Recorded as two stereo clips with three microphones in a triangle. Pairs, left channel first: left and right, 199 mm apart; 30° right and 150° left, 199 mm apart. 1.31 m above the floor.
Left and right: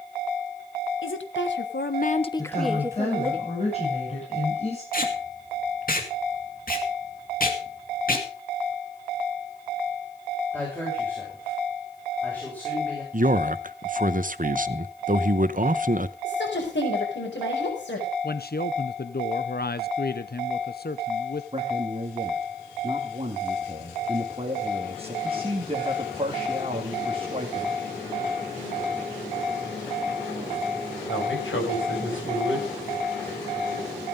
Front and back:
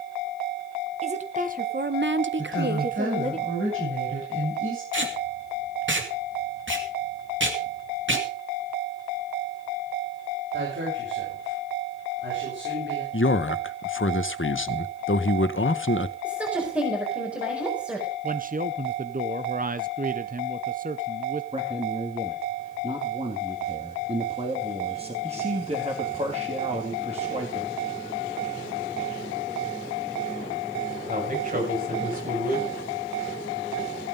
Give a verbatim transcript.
Is it better for a man to be the created for a living? Originated in East. Divert yourself. I shall soon be. Yorick, for this reason, though he would often. A- Such a thing never came into my head, sir. When she opened the door, her eyes greeted him with a certain with. For Henry yet. Not one of you pair, in the play of words. He seemed to have a partiality for swiping. I'll make trouble for this wood.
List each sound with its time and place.
1.0 s a woman speaking: 95° left, 1.9 m; by 3.4 s 150° right, 1.6 m
2.4 s a woman speaking: 150° left, 9 m
4.9 s tape being pulled: 135° left, 2.5 m
10.5 s a man speaking: 170° left, 7 m
13.1 s a man speaking: 40° right, 0.8 m
16.2 s a woman speaking: 65° left, 4.5 m
18.2 s a man speaking: 115° left, 0.6 m
21.5 s a man speaking: 150° right, 2.5 m
25.2 s a man speaking: 150° right, 2 m
31.1 s a man speaking: 105° left, 6 m